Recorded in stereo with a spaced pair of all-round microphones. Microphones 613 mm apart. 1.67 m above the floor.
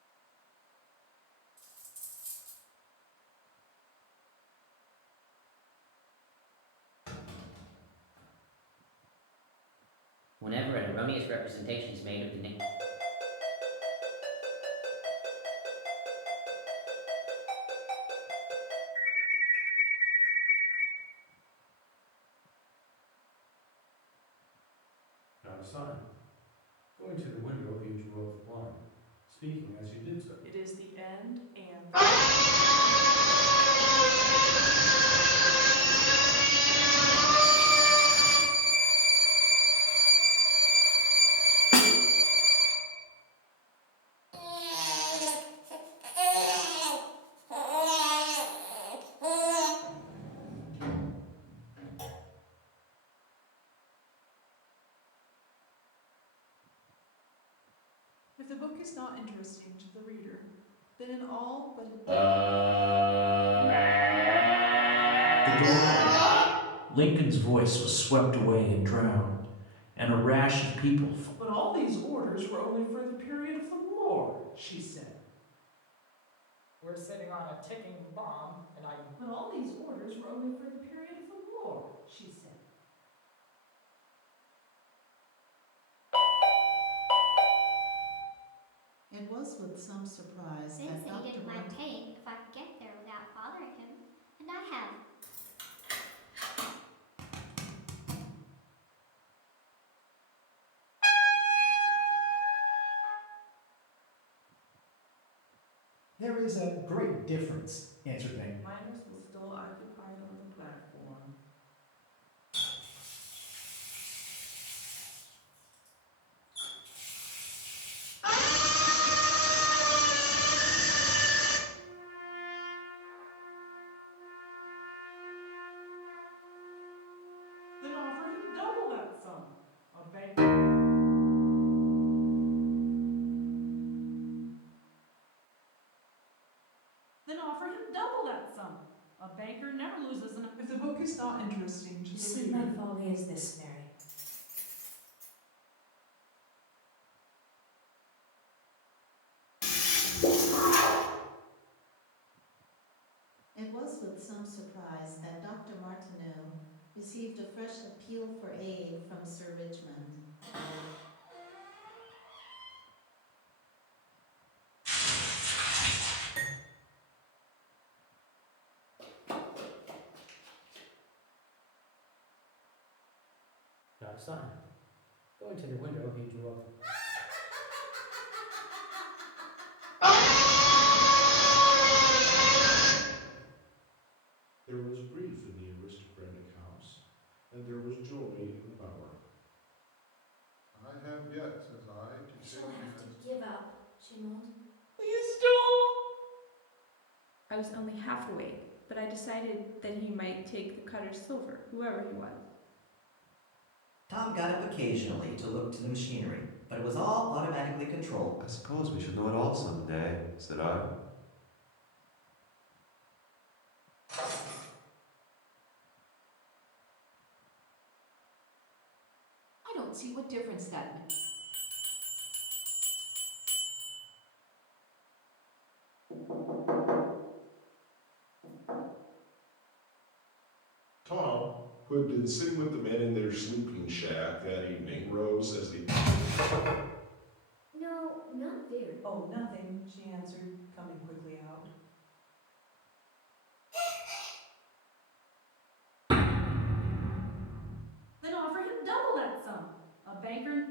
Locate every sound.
1.6 s a dropped coin: 35° right (ahead or behind), 1.4 m
7.1 s a clunk: 70° left (ahead or behind), 1.3 m
10.4 s a man speaking: 55° right (ahead or behind), 0.5 m
12.6 s a ringtone: 10° right (ahead or behind), 1.4 m
18.9 s an alarm: 30° left (ahead or behind), 1.8 m
25.4 s a man speaking: 40° left (ahead or behind), 1.9 m
30.4 s a woman speaking: 35° right (ahead or behind), 0.7 m
31.9 s a scream: 5° right (ahead or behind), 2 m
37.4 s a violin: 45° left (ahead or behind), 1.0 m
41.7 s a snare drum: 45° left (ahead or behind), 0.6 m
44.3 s a baby crying: 40° right (ahead or behind), 0.6 m
49.8 s a sliding door: 25° left (ahead or behind), 2 m
52.0 s a clunk: 10° left (ahead or behind), 0.7 m
58.4 s a woman speaking: 75° left (ahead or behind), 0.8 m
62.1 s a scream: 40° right (ahead or behind), 2 m
65.5 s a man speaking: 35° left (ahead or behind), 1.1 m
71.4 s a woman speaking: 70° left (ahead or behind), 1.2 m
76.8 s a man speaking: 75° left (ahead or behind), 1.1 m
79.2 s a woman speaking: 65° right (ahead or behind), 1.9 m
86.1 s a chime: 25° left (ahead or behind), 0.7 m
89.1 s a woman speaking: 30° right (ahead or behind), 0.6 m
90.8 s a woman speaking: 30° right (ahead or behind), 0.6 m
95.2 s keys jangling: 20° right (ahead or behind), 0.9 m
97.2 s a zipper: 35° right (ahead or behind), 0.5 m
101.0 s a trumpet: 30° left (ahead or behind), 0.9 m
106.2 s a man speaking: 55° left (ahead or behind), 0.6 m
108.6 s a woman speaking: 35° left (ahead or behind), 1.0 m
112.5 s a running tap: 10° left (ahead or behind), 2 m
118.2 s a scream: 25° left (ahead or behind), 0.5 m
121.7 s a trumpet: 35° right (ahead or behind), 2.5 m
127.8 s a woman speaking: 35° right (ahead or behind), 1.3 m
130.4 s a guitar: 45° right (ahead or behind), 1.0 m
137.3 s a woman speaking: 35° right (ahead or behind), 0.6 m
140.6 s a woman speaking: 45° right (ahead or behind), 1.4 m
142.1 s a woman speaking: 55° left (ahead or behind), 1.2 m
144.0 s keys jangling: 20° left (ahead or behind), 1.6 m
149.6 s a toilet flushing: 75° left (ahead or behind), 0.6 m
153.6 s a woman speaking: 45° left (ahead or behind), 1.1 m
160.4 s a cupboard door: 5° left (ahead or behind), 2 m
164.8 s crumpling: 35° right (ahead or behind), 2 m
166.4 s cutlery clinking: 10° left (ahead or behind), 0.9 m
169.0 s running footsteps: 10° right (ahead or behind), 1.9 m; by 170.9 s 30° right (ahead or behind), 3 m
174.0 s a man speaking: 10° right (ahead or behind), 0.8 m
176.8 s laughter: 10° right (ahead or behind), 2 m
180.0 s a scream: 10° left (ahead or behind), 2 m
184.7 s a man speaking: 85° right, 1.5 m
190.7 s a man speaking: 75° left (ahead or behind), 1.2 m
192.4 s a woman speaking: 20° left (ahead or behind), 1.7 m
195.0 s crying: 50° right (ahead or behind), 0.6 m
197.5 s a woman speaking: 20° left (ahead or behind), 0.5 m
204.1 s a man speaking: 15° right (ahead or behind), 1.7 m
208.4 s a man speaking: 50° left (ahead or behind), 0.7 m
214.1 s a drawer: 50° right (ahead or behind), 1.9 m
219.7 s a woman speaking: 30° right (ahead or behind), 0.7 m
221.1 s a bell: 70° right (ahead or behind), 1.4 m
226.1 s knocking: 35° right (ahead or behind), 1.5 m
231.1 s a man speaking: 25° right (ahead or behind), 2 m
235.9 s writing: 15° right (ahead or behind), 1.3 m
237.7 s a woman speaking: 25° right (ahead or behind), 1.7 m
239.0 s a woman speaking: 80° right, 1.6 m
243.7 s a gasp: 10° left (ahead or behind), 1.9 m
246.1 s an explosion: 10° right (ahead or behind), 0.6 m
248.2 s a woman speaking: 25° right (ahead or behind), 1.2 m